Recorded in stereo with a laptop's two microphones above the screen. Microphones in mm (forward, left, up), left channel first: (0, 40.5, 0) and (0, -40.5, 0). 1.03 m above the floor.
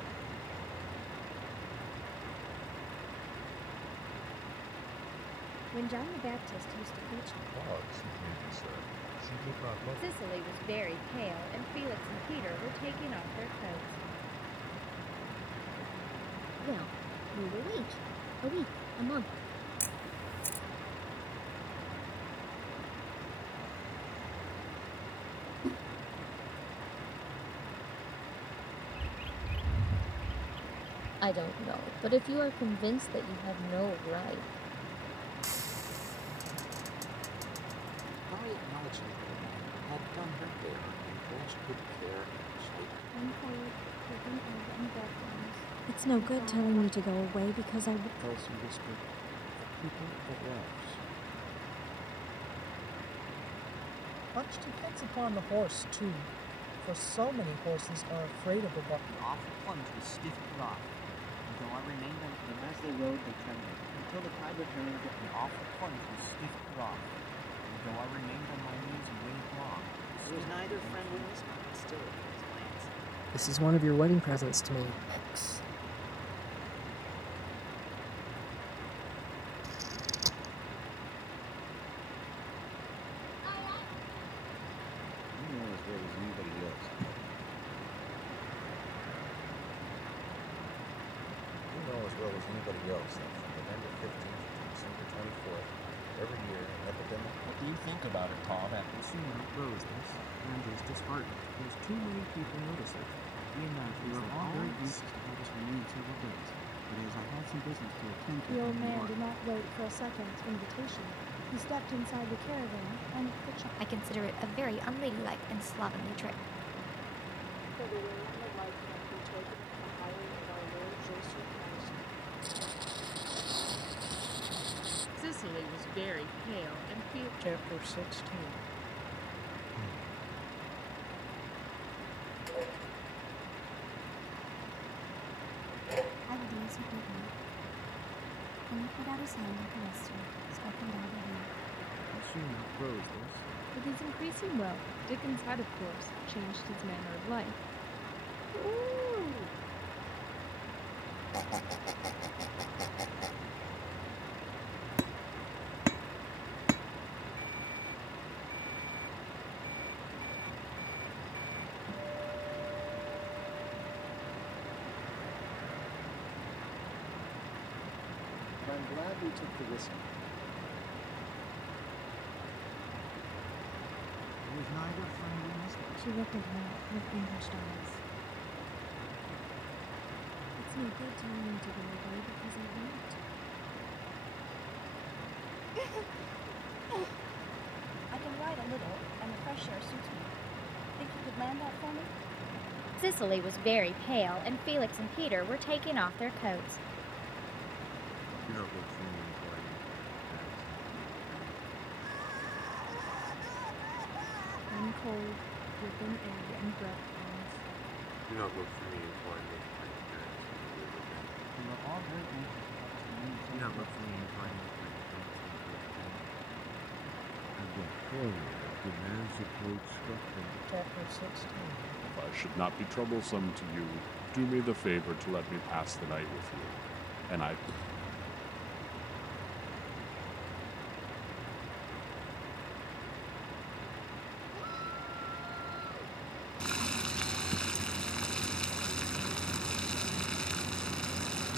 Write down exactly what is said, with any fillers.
When John the Baptist used to preach, Cicely was very pale, and Felix and Peter were taking off their coats. Well, we will wait. A week, a month. I don't know, but if you are convinced that you have no right... I acknowledge that the man had done her hair and dressed with care and shape. I'm tired, taking egg and breadcrumbs. It's no good telling me to go away because I... Elsie whispered, "The people of elves." Much depends upon the horse, too, for so many horses are afraid of a buck. The awful plunge was stiff and rough. Though I remained on them as they rode, they trembled, until the tide returned, and the awful plunge was stiff and rough. And though I remained on my knees and waited long, it was neither friendly nor hostility in his glance. This is one of your wedding presents to me. X. You know as well as anybody else. As well as anybody else that from November fifteenth to December twenty-fourth, every year, an epidemic. What do you think about it, Tom? After seeing how it goes, this Andrew's disheartened. There's too many people notice it. He imagines we are all very anxious to have us renewed several days, but as I have some business to attend to... The old man did not wait for a second invitation. He stepped inside the caravan and the child. I consider it a very unladylike and slovenly trip. For the way and the life that we take it from the highway of our Lord Jesus Christ. Cicely was very pale and feared. Chapter sixteen. I will do as you bid me. Then he put out his hand and caressed her, stroking down her hair. I'll soon outgrows this. With his increasing wealth, Dickens had, of course, changed his manner of life. Ooh. I'm glad we took the risk. It was neither friendliness. She looked at him with anguished eyes. It's no good telling me to go away because I won't. I can ride a little, and the fresh air suits me. Think you could land that for me? Cicely was very pale, and Felix and Peter were taking off their coats. You don't look for me important. I'm cold, dripping egg and breadcrumbs. Do not look for me important. You are all very anxious about us. Do not look for me important. And the horror of the man's approach struck him. Chapter sixteen. If I should not be troublesome to you, do me the favor to let me pass the night with you. And I...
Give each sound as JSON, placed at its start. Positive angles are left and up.
{"t": 5.7, "sound": "a woman speaking", "side_deg": -10}
{"t": 7.5, "sound": "a man speaking", "side_deg": -50}
{"t": 10.0, "sound": "a woman speaking", "side_deg": -20}
{"t": 16.6, "sound": "a woman speaking", "side_deg": -60}
{"t": 19.8, "sound": "a camera shutter", "side_deg": 25}
{"t": 25.6, "sound": "a whoosh", "side_deg": -75}
{"t": 28.9, "sound": "a bird", "side_deg": -15}
{"t": 31.2, "sound": "a woman speaking", "side_deg": 75}
{"t": 35.4, "sound": "frying", "side_deg": -40}
{"t": 38.3, "sound": "a man speaking", "side_deg": -70}
{"t": 43.1, "sound": "a woman speaking", "side_deg": 60}
{"t": 45.9, "sound": "a woman speaking", "side_deg": 75}
{"t": 48.2, "sound": "a man speaking", "side_deg": -65}
{"t": 54.4, "sound": "a woman speaking", "side_deg": -70}
{"t": 59.1, "sound": "a man speaking", "side_deg": 10}
{"t": 62.5, "sound": "a man speaking", "side_deg": -10}
{"t": 65.2, "sound": "a man speaking", "side_deg": 25}
{"t": 70.3, "sound": "a man speaking", "side_deg": 5}
{"t": 73.3, "sound": "a man speaking", "side_deg": 45}
{"t": 75.1, "sound": "whispering", "side_deg": -65}
{"t": 79.6, "sound": "scissors", "side_deg": -40}
{"t": 83.4, "sound": "a child speaking", "side_deg": 70}
{"t": 85.4, "sound": "a man speaking", "side_deg": 10}
{"t": 87.0, "sound": "a cough", "side_deg": 45}
{"t": 91.7, "sound": "a man speaking", "side_deg": 40}
{"t": 97.5, "sound": "a man speaking", "side_deg": -70}
{"t": 98.9, "sound": "a woman speaking", "side_deg": 35}
{"t": 104.0, "sound": "a man speaking", "side_deg": -60}
{"t": 108.5, "sound": "a woman speaking", "side_deg": -55}
{"t": 113.8, "sound": "a woman speaking", "side_deg": 5}
{"t": 117.8, "sound": "a woman speaking", "side_deg": 70}
{"t": 122.4, "sound": "tearing paper", "side_deg": -75}
{"t": 125.2, "sound": "a woman speaking", "side_deg": -5}
{"t": 127.4, "sound": "a man speaking", "side_deg": 0}
{"t": 129.8, "sound": "breathing", "side_deg": 0}
{"t": 132.5, "sound": "dishes clattering", "side_deg": 0}
{"t": 136.3, "sound": "a woman speaking", "side_deg": -45}
{"t": 142.1, "sound": "a woman speaking", "side_deg": 25}
{"t": 143.8, "sound": "a woman speaking", "side_deg": 15}
{"t": 148.5, "sound": "a cat meowing", "side_deg": -55}
{"t": 151.3, "sound": "a squeak", "side_deg": 55}
{"t": 155.0, "sound": "hammering", "side_deg": -45}
{"t": 157.4, "sound": "a ringtone", "side_deg": -65}
{"t": 161.9, "sound": "a guitar", "side_deg": -70}
{"t": 168.6, "sound": "a man speaking", "side_deg": 80}
{"t": 174.5, "sound": "a man speaking", "side_deg": 45}
{"t": 176.0, "sound": "a woman speaking", "side_deg": 10}
{"t": 180.6, "sound": "a woman speaking", "side_deg": -70}
{"t": 185.8, "sound": "a gasp", "side_deg": 5}
{"t": 188.1, "sound": "a woman speaking", "side_deg": -10}
{"t": 193.0, "sound": "a woman speaking", "side_deg": 20}
{"t": 198.5, "sound": "a man speaking", "side_deg": 40}
{"t": 202.0, "sound": "crying", "side_deg": -50}
{"t": 204.7, "sound": "a woman speaking", "side_deg": -30}
{"t": 208.3, "sound": "a man speaking", "side_deg": 25}
{"t": 211.6, "sound": "a man speaking", "side_deg": -55}
{"t": 213.5, "sound": "a man speaking", "side_deg": 30}
{"t": 217.6, "sound": "a man speaking", "side_deg": -25}
{"t": 220.7, "sound": "a man speaking", "side_deg": -55}
{"t": 222.0, "sound": "a man speaking", "side_deg": 0}
{"t": 227.7, "sound": "a pop", "side_deg": -80}
{"t": 234.5, "sound": "a shout", "side_deg": -65}
{"t": 236.6, "sound": "boiling", "side_deg": 10}